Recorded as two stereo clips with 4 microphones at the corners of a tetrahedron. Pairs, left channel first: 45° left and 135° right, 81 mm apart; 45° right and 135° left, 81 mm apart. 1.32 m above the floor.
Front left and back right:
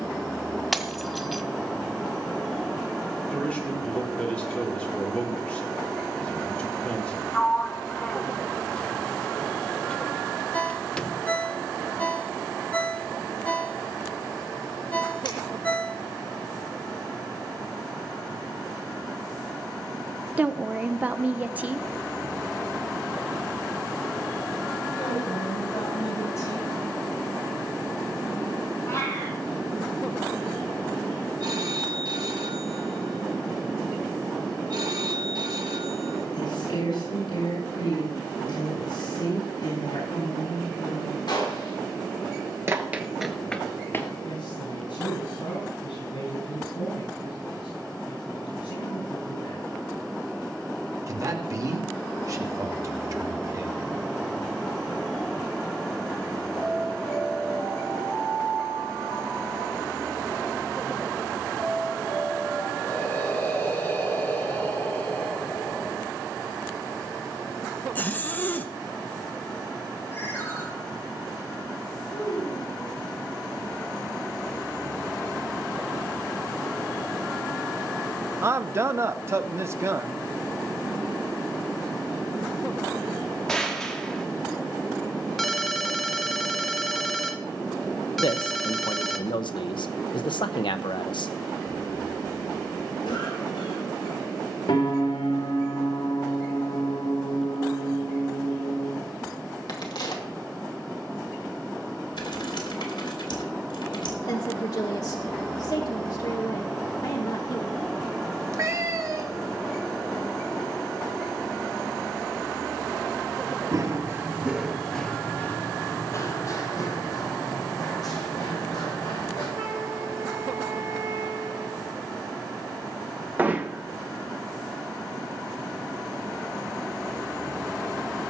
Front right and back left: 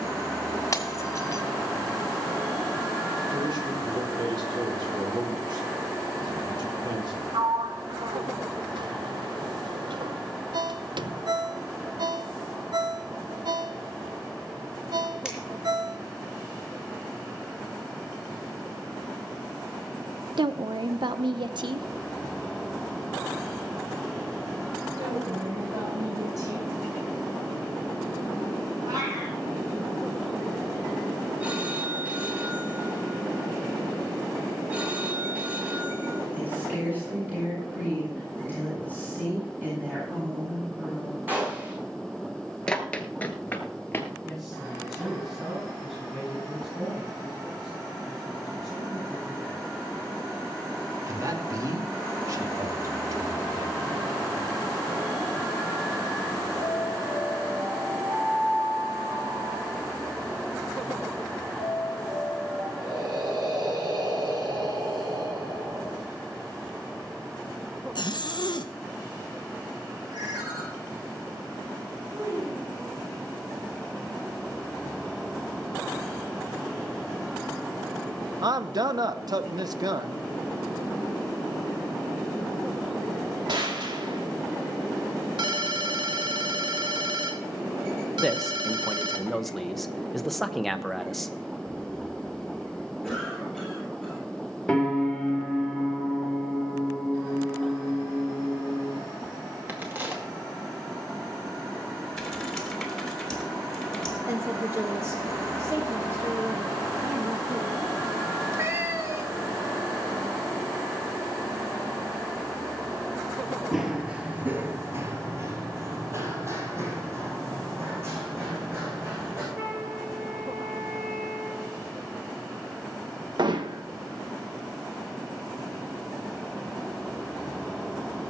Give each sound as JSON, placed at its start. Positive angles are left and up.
{"t": 0.7, "sound": "breaking glass", "azimuth_deg": -45, "distance_m": 1.4}
{"t": 3.3, "sound": "a man speaking", "azimuth_deg": 120, "distance_m": 4.5}
{"t": 7.3, "sound": "a sliding door", "azimuth_deg": 120, "distance_m": 0.6}
{"t": 10.5, "sound": "a ringtone", "azimuth_deg": 115, "distance_m": 1.0}
{"t": 15.2, "sound": "scissors", "azimuth_deg": 55, "distance_m": 4.0}
{"t": 20.4, "sound": "a woman speaking", "azimuth_deg": 155, "distance_m": 0.7}
{"t": 25.0, "sound": "a woman speaking", "azimuth_deg": 95, "distance_m": 8.5}
{"t": 28.9, "sound": "a cat meowing", "azimuth_deg": 95, "distance_m": 6.5}
{"t": 31.4, "sound": "a phone ringing", "azimuth_deg": -155, "distance_m": 2.5}
{"t": 36.3, "sound": "a woman speaking", "azimuth_deg": 70, "distance_m": 8.5}
{"t": 41.3, "sound": "a gunshot", "azimuth_deg": 70, "distance_m": 6.5}
{"t": 42.7, "sound": "running footsteps", "azimuth_deg": -115, "distance_m": 1.5}
{"t": 44.2, "sound": "a man speaking", "azimuth_deg": 55, "distance_m": 9.5}
{"t": 51.1, "sound": "a man speaking", "azimuth_deg": 180, "distance_m": 2.5}
{"t": 56.6, "sound": "an alarm", "azimuth_deg": 80, "distance_m": 4.0}
{"t": 62.8, "sound": "breathing", "azimuth_deg": 110, "distance_m": 6.0}
{"t": 68.0, "sound": "a zipper", "azimuth_deg": -20, "distance_m": 0.8}
{"t": 70.1, "sound": "a ringtone", "azimuth_deg": 100, "distance_m": 6.5}
{"t": 72.1, "sound": "a child speaking", "azimuth_deg": 80, "distance_m": 4.0}
{"t": 78.4, "sound": "a man speaking", "azimuth_deg": 170, "distance_m": 0.7}
{"t": 83.5, "sound": "a gunshot", "azimuth_deg": 125, "distance_m": 2.5}
{"t": 85.4, "sound": "a ringtone", "azimuth_deg": 130, "distance_m": 1.4}
{"t": 88.2, "sound": "a man speaking", "azimuth_deg": 45, "distance_m": 0.9}
{"t": 91.6, "sound": "an explosion", "azimuth_deg": 45, "distance_m": 5.5}
{"t": 93.0, "sound": "a cough", "azimuth_deg": 55, "distance_m": 6.5}
{"t": 94.7, "sound": "a piano", "azimuth_deg": 35, "distance_m": 2.5}
{"t": 99.7, "sound": "a crack", "azimuth_deg": 70, "distance_m": 2.5}
{"t": 102.1, "sound": "typing on a keyboard", "azimuth_deg": 40, "distance_m": 3.5}
{"t": 104.3, "sound": "a woman speaking", "azimuth_deg": 80, "distance_m": 1.8}
{"t": 108.3, "sound": "a cat meowing", "azimuth_deg": -175, "distance_m": 1.5}
{"t": 113.7, "sound": "running footsteps", "azimuth_deg": -140, "distance_m": 1.7}
{"t": 119.5, "sound": "a flute", "azimuth_deg": -160, "distance_m": 2.0}
{"t": 123.4, "sound": "hammering", "azimuth_deg": 155, "distance_m": 1.0}